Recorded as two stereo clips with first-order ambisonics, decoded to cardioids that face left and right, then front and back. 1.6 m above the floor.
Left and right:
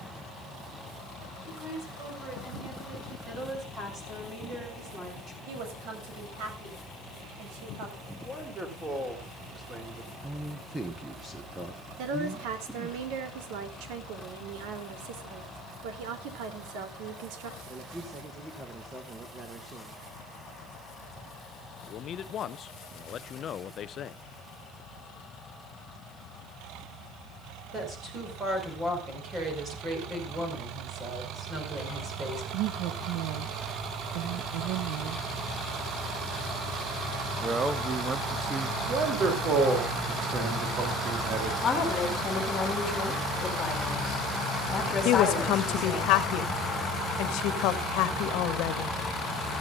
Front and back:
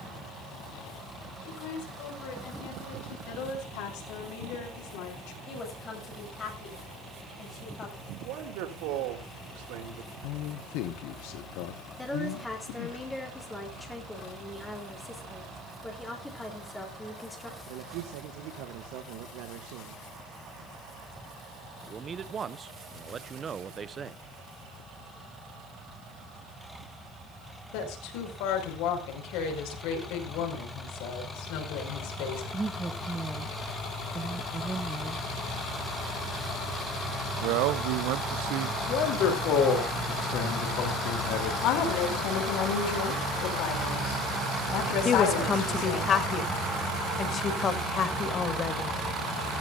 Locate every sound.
1.4 s a woman speaking: 25° right, 6.5 m
3.3 s a woman speaking: 15° right, 5.5 m
5.5 s a woman speaking: 65° right, 7 m
8.2 s a man speaking: 170° right, 3.5 m
10.2 s a man speaking: 10° right, 1.4 m
12.0 s a woman speaking: 80° right, 3.5 m
17.7 s a man speaking: 165° right, 2 m
21.8 s a man speaking: 125° left, 0.6 m
27.7 s a woman speaking: 20° right, 5.5 m
32.5 s a woman speaking: 100° right, 1.5 m
37.4 s a man speaking: 165° right, 1.2 m
38.8 s a man speaking: 35° right, 3.5 m
41.6 s a woman speaking: 15° left, 4 m
45.0 s a woman speaking: 60° left, 1.6 m